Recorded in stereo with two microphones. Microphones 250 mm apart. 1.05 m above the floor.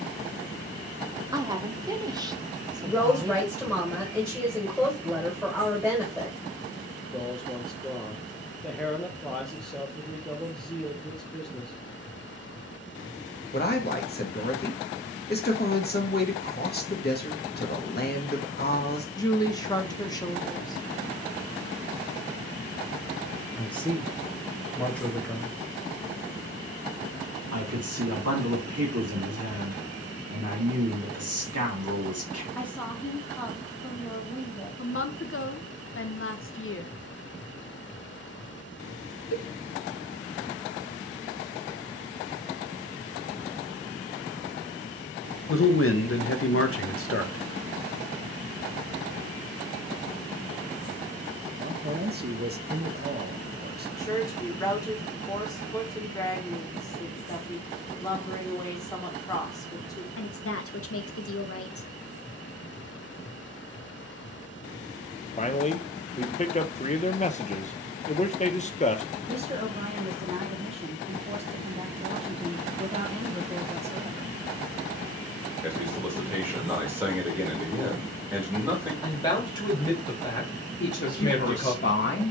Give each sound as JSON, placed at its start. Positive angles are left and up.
{"t": 1.3, "sound": "a woman speaking", "side_deg": -15, "distance_m": 0.6}
{"t": 2.9, "sound": "a woman speaking", "side_deg": 0, "distance_m": 1.7}
{"t": 7.0, "sound": "a man speaking", "side_deg": 0, "distance_m": 0.6}
{"t": 13.5, "sound": "a man speaking", "side_deg": 40, "distance_m": 1.0}
{"t": 19.2, "sound": "a woman speaking", "side_deg": 15, "distance_m": 0.6}
{"t": 23.6, "sound": "a man speaking", "side_deg": 5, "distance_m": 1.0}
{"t": 27.5, "sound": "a man speaking", "side_deg": -65, "distance_m": 1.8}
{"t": 32.5, "sound": "a woman speaking", "side_deg": 5, "distance_m": 1.3}
{"t": 34.8, "sound": "a woman speaking", "side_deg": 50, "distance_m": 0.6}
{"t": 39.3, "sound": "a cowbell", "side_deg": 65, "distance_m": 0.6}
{"t": 45.5, "sound": "a man speaking", "side_deg": 55, "distance_m": 0.6}
{"t": 51.6, "sound": "a man speaking", "side_deg": -40, "distance_m": 0.6}
{"t": 54.0, "sound": "a woman speaking", "side_deg": 15, "distance_m": 1.2}
{"t": 60.2, "sound": "a woman speaking", "side_deg": 55, "distance_m": 0.7}
{"t": 65.4, "sound": "a man speaking", "side_deg": 25, "distance_m": 0.5}
{"t": 69.3, "sound": "a woman speaking", "side_deg": -25, "distance_m": 0.9}
{"t": 75.6, "sound": "a man speaking", "side_deg": -5, "distance_m": 1.8}
{"t": 79.0, "sound": "a man speaking", "side_deg": 15, "distance_m": 1.4}
{"t": 80.8, "sound": "a woman speaking", "side_deg": 40, "distance_m": 0.9}